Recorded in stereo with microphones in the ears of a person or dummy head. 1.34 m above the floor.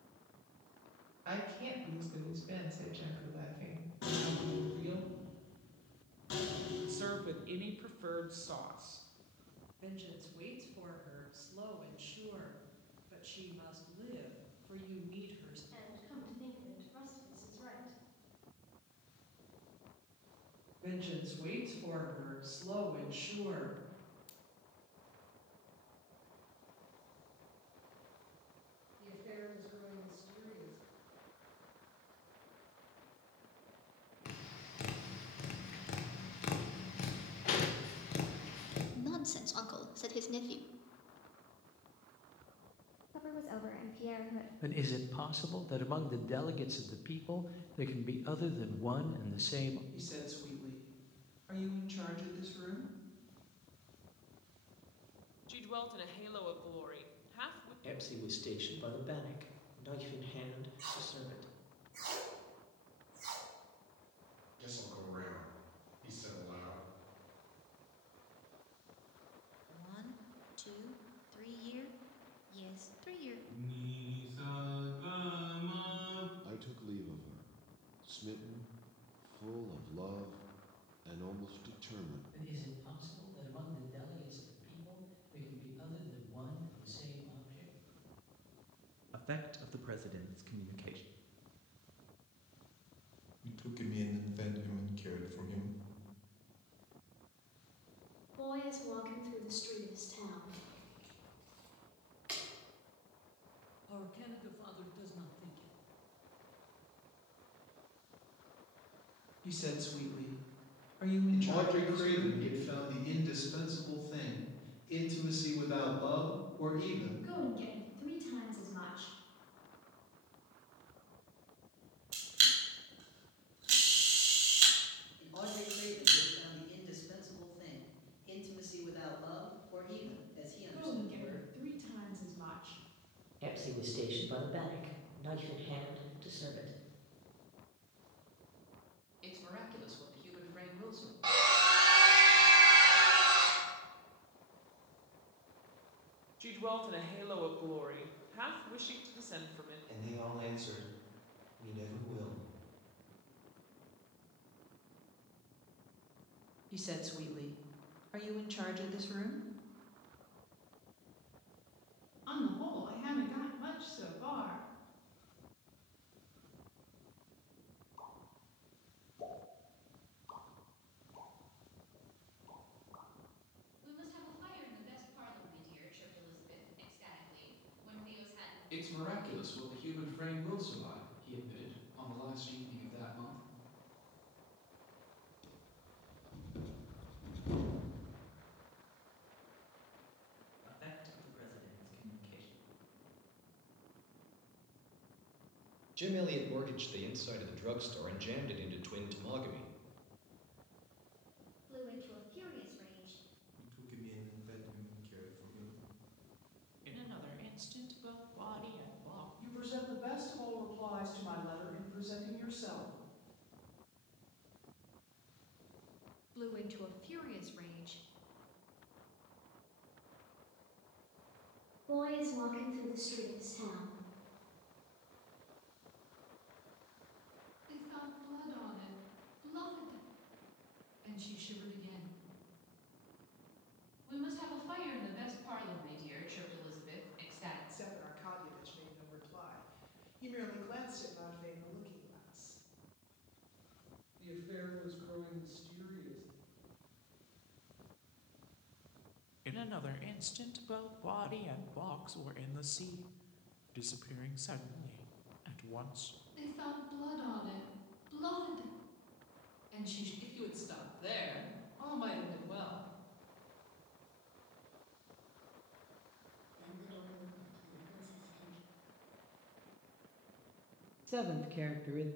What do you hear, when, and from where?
1.2 s a woman speaking: 50° right (ahead or behind), 5 m
4.0 s a rattle: 65° left (ahead or behind), 1.2 m
6.9 s a woman speaking: 45° right (ahead or behind), 0.8 m
9.8 s a woman speaking: 80° right, 1.7 m
15.7 s a woman speaking: 10° left (ahead or behind), 2.5 m
20.8 s a woman speaking: 30° right (ahead or behind), 3 m
24.3 s a ringtone: 25° left (ahead or behind), 1.2 m
29.0 s a woman speaking: 60° right (ahead or behind), 2.5 m
34.2 s tapping: 45° left (ahead or behind), 0.8 m
39.0 s a woman speaking: 30° left (ahead or behind), 0.6 m
43.1 s a woman speaking: 55° left (ahead or behind), 0.6 m
44.6 s a man speaking: 20° left (ahead or behind), 0.7 m
49.9 s a woman speaking: centre (ahead or behind), 2.5 m
55.5 s a woman speaking: 75° left (ahead or behind), 0.7 m
57.8 s a woman speaking: 40° left (ahead or behind), 1.5 m
60.8 s tape being pulled: 55° right (ahead or behind), 1.9 m
64.6 s a man speaking: 85° right, 4 m
69.7 s a woman speaking: 65° left (ahead or behind), 0.9 m
73.5 s singing: 70° right (ahead or behind), 4.5 m
76.4 s a man speaking: 30° right (ahead or behind), 0.6 m
82.3 s a man speaking: 10° left (ahead or behind), 4 m
89.1 s a man speaking: 70° right (ahead or behind), 0.5 m
93.4 s a man speaking: 35° left (ahead or behind), 1.7 m
98.4 s a woman speaking: 70° left (ahead or behind), 3.5 m
100.5 s keys jangling: 5° right (ahead or behind), 2.5 m
103.9 s a man speaking: 60° left (ahead or behind), 1.4 m
109.4 s a woman speaking: 50° left (ahead or behind), 1.8 m
111.3 s a man speaking: 75° left (ahead or behind), 4 m
117.2 s a woman speaking: 65° left (ahead or behind), 5 m
122.1 s a camera shutter: 75° right (ahead or behind), 1.9 m
125.2 s a man speaking: 75° left (ahead or behind), 3 m
130.7 s a woman speaking: 45° right (ahead or behind), 1.9 m
133.4 s a woman speaking: 35° right (ahead or behind), 1.6 m
139.2 s a woman speaking: 5° right (ahead or behind), 2.5 m
141.2 s a scream: 25° right (ahead or behind), 2.0 m
146.4 s a woman speaking: 10° right (ahead or behind), 1.1 m
149.9 s a man speaking: 35° right (ahead or behind), 4.5 m
156.7 s a woman speaking: centre (ahead or behind), 1.5 m
162.3 s a woman speaking: 65° left (ahead or behind), 1.7 m
168.0 s a pop: 60° left (ahead or behind), 4 m
173.8 s a woman speaking: 50° right (ahead or behind), 4.5 m
178.7 s a woman speaking: 75° left (ahead or behind), 2.5 m
185.4 s breathing: 40° left (ahead or behind), 2 m
190.7 s a man speaking: 85° left, 3.5 m
196.0 s a man speaking: 45° right (ahead or behind), 1.4 m
201.7 s a woman speaking: 10° right (ahead or behind), 1.4 m
203.6 s a man speaking: 70° right (ahead or behind), 1.4 m
206.8 s a woman speaking: 70° right (ahead or behind), 1.5 m
209.4 s a woman speaking: 55° left (ahead or behind), 4.5 m
216.3 s a woman speaking: 60° left (ahead or behind), 1.0 m
221.9 s a woman speaking: 50° right (ahead or behind), 1.5 m
227.7 s a woman speaking: 75° right (ahead or behind), 2.5 m
234.1 s a woman speaking: 10° right (ahead or behind), 4.5 m
237.7 s a woman speaking: 55° left (ahead or behind), 2 m
244.2 s a woman speaking: 35° right (ahead or behind), 2 m
249.4 s a woman speaking: 70° left (ahead or behind), 0.7 m
256.4 s a woman speaking: 85° left, 3 m
260.2 s a woman speaking: 85° left, 3 m
266.6 s a woman speaking: 65° right (ahead or behind), 3 m
271.1 s a man speaking: 10° right (ahead or behind), 0.6 m